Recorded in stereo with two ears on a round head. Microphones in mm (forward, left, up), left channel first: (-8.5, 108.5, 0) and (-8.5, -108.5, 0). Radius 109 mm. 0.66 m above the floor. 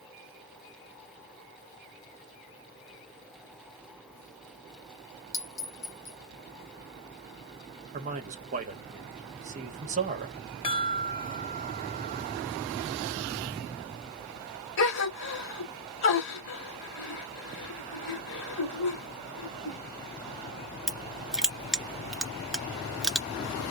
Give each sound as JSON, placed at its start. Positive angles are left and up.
{"t": 5.3, "sound": "a clink", "side_deg": 30, "distance_m": 0.9}
{"t": 7.9, "sound": "a man speaking", "side_deg": -30, "distance_m": 0.8}
{"t": 10.6, "sound": "a chime", "side_deg": 25, "distance_m": 1.0}
{"t": 14.8, "sound": "a gasp", "side_deg": 50, "distance_m": 0.7}
{"t": 20.9, "sound": "crushing", "side_deg": 0, "distance_m": 0.5}